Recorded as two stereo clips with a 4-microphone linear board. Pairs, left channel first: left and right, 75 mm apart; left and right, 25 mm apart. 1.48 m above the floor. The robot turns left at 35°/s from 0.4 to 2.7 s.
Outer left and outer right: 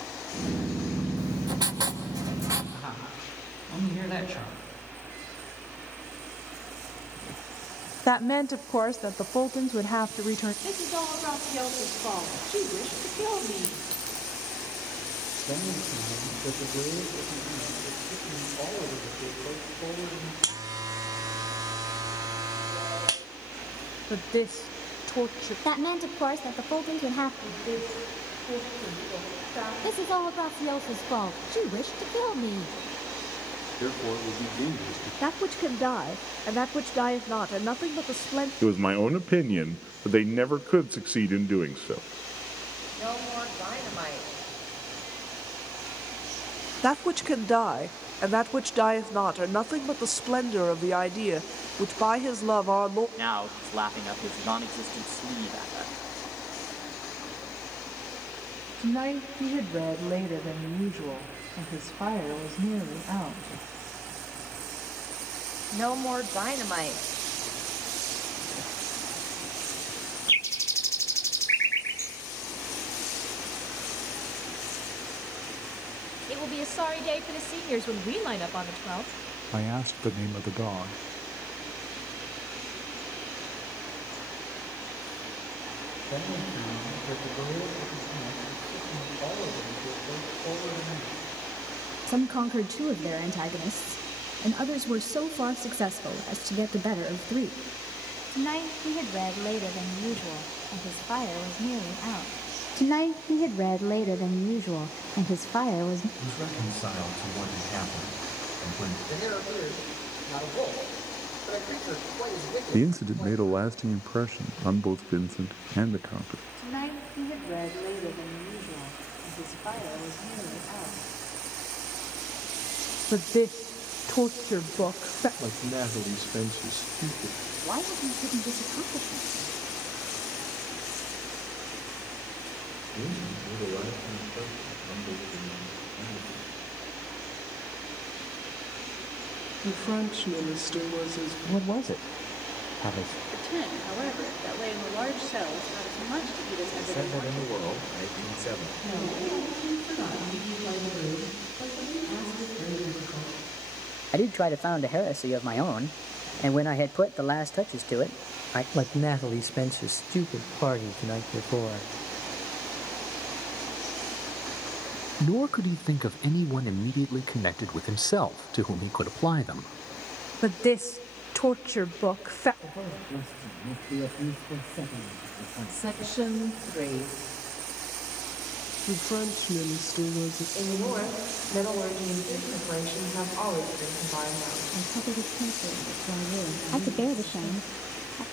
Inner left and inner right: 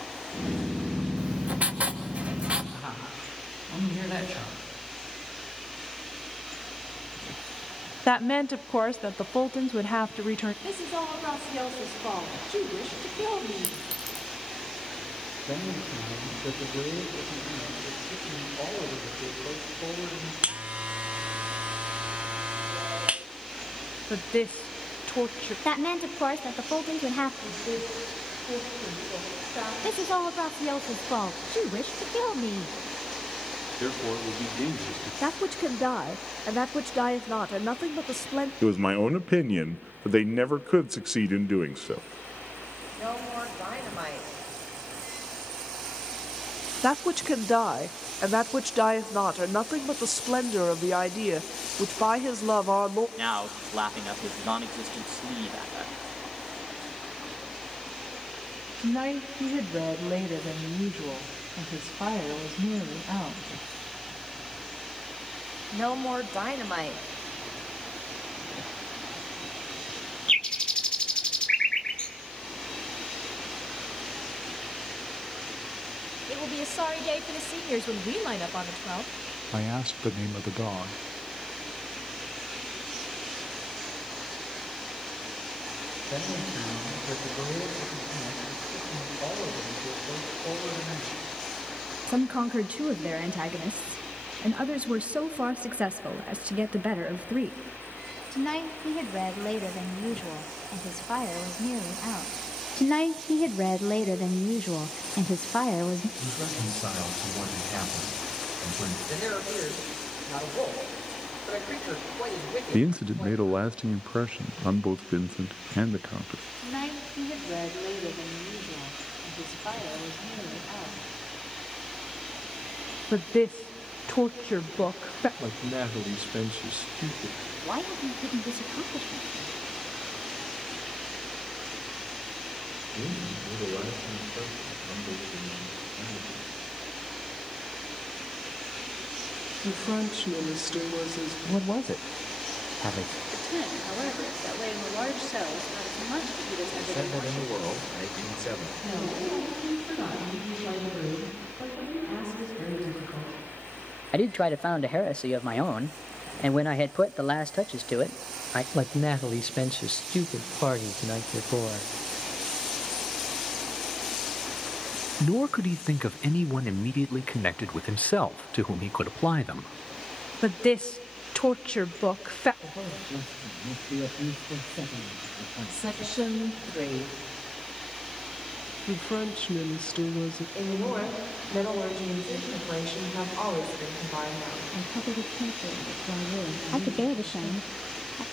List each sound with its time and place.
1.2 s writing: 80° right, 3 m; by 2.6 s 130° right, 3 m
2.7 s a man speaking: 10° left (ahead or behind), 9.5 m
8.1 s a woman speaking: 55° left (ahead or behind), 0.8 m
10.6 s a woman speaking: 5° left (ahead or behind), 4.5 m
13.6 s a clink: 10° left (ahead or behind), 8.5 m
15.5 s a man speaking: 85° left, 5.5 m
20.4 s a buzzer: 60° right (ahead or behind), 0.8 m
24.1 s a woman speaking: 65° left (ahead or behind), 0.9 m
25.6 s a woman speaking: 65° left (ahead or behind), 2 m
27.4 s a woman speaking: 10° right (ahead or behind), 7 m
29.8 s a woman speaking: 65° left (ahead or behind), 1.0 m
33.8 s a man speaking: 70° left (ahead or behind), 3.5 m
35.2 s a woman speaking: 10° left (ahead or behind), 0.6 m
38.6 s a man speaking: 20° right (ahead or behind), 0.6 m
42.9 s a woman speaking: 10° right (ahead or behind), 6.5 m
46.8 s a woman speaking: centre (ahead or behind), 0.8 m
53.2 s a man speaking: 35° right (ahead or behind), 1.6 m
58.8 s a woman speaking: 30° right (ahead or behind), 2 m
65.7 s a woman speaking: 5° right (ahead or behind), 2.0 m
70.3 s a bird: 40° left (ahead or behind), 2.5 m
76.3 s a woman speaking: 10° left (ahead or behind), 1.6 m
79.5 s a man speaking: 35° right (ahead or behind), 0.7 m
86.1 s a man speaking: 80° left, 7.5 m
92.1 s a woman speaking: 65° right (ahead or behind), 1.5 m
98.3 s a woman speaking: 25° left (ahead or behind), 1.9 m
102.8 s a woman speaking: 45° left (ahead or behind), 0.9 m
106.2 s a man speaking: 20° left (ahead or behind), 6.5 m
109.1 s a man speaking: 75° left (ahead or behind), 5.5 m
112.7 s a man speaking: 50° right (ahead or behind), 0.5 m
116.6 s a woman speaking: 45° left (ahead or behind), 4 m
123.1 s a woman speaking: 60° left (ahead or behind), 0.7 m
125.4 s a man speaking: 65° right (ahead or behind), 1.9 m
127.6 s a man speaking: 45° right (ahead or behind), 2.5 m
132.9 s a man speaking: 55° right (ahead or behind), 5.5 m
139.6 s a woman speaking: 10° right (ahead or behind), 3 m
141.4 s a man speaking: 80° left, 0.9 m
143.3 s a woman speaking: 10° right (ahead or behind), 4.5 m
146.7 s a man speaking: 40° left (ahead or behind), 4 m
148.8 s a woman speaking: 30° left (ahead or behind), 10 m
154.1 s a man speaking: 40° left (ahead or behind), 0.6 m
158.7 s a man speaking: 40° left (ahead or behind), 1.2 m
165.2 s a man speaking: 75° left (ahead or behind), 0.5 m
170.4 s a woman speaking: 40° left (ahead or behind), 0.9 m
172.6 s a man speaking: 55° left (ahead or behind), 2 m
175.7 s a woman speaking: 15° right (ahead or behind), 2.5 m
178.9 s a woman speaking: 50° left (ahead or behind), 1.4 m
180.6 s a woman speaking: 20° left (ahead or behind), 6 m
184.7 s a woman speaking: 60° left (ahead or behind), 2.5 m
186.7 s a woman speaking: 25° left (ahead or behind), 0.6 m